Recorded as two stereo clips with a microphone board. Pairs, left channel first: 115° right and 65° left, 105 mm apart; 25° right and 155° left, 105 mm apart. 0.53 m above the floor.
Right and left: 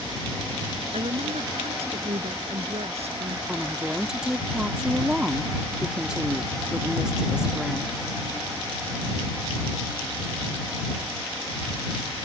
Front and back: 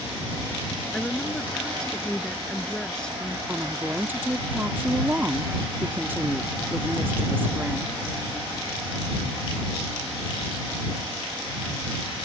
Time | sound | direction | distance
0.9 | a woman speaking | 60° left | ?
3.5 | a woman speaking | 135° left | ?